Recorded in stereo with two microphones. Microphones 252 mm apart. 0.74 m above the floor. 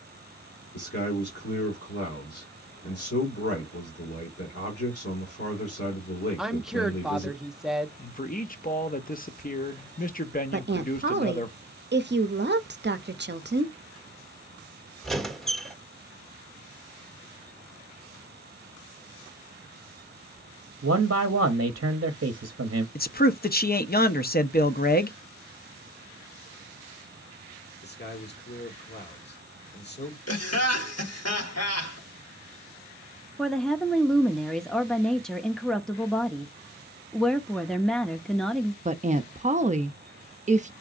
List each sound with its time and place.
0.7 s a man speaking: 65° left (ahead or behind), 2.0 m
6.4 s a woman speaking: centre (ahead or behind), 0.8 m
8.0 s a man speaking: 35° left (ahead or behind), 0.7 m
10.5 s a woman speaking: 40° right (ahead or behind), 0.6 m
15.0 s a squeak: centre (ahead or behind), 1.2 m
20.8 s a man speaking: 55° right (ahead or behind), 0.7 m
22.9 s a man speaking: 35° left (ahead or behind), 0.6 m
27.8 s a man speaking: 40° left (ahead or behind), 1.5 m
30.3 s laughter: 65° left (ahead or behind), 1.7 m
33.4 s a woman speaking: centre (ahead or behind), 0.5 m
38.9 s a woman speaking: 30° right (ahead or behind), 0.5 m